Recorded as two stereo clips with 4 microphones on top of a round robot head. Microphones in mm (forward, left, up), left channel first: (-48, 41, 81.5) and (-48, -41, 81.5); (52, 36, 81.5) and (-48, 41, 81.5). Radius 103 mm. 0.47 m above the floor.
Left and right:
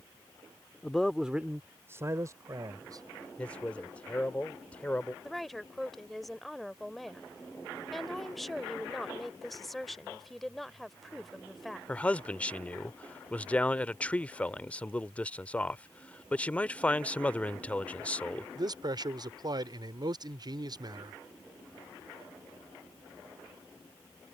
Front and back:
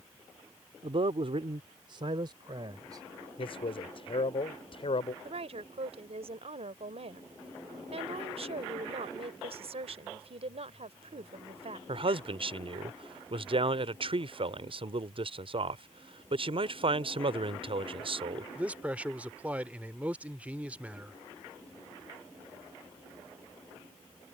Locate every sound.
0.8 s a man speaking: 170° left; by 3.1 s 130° right
3.4 s a man speaking: 15° left
5.2 s a woman speaking: straight behind
11.9 s a man speaking: 165° left
18.6 s a man speaking: 110° right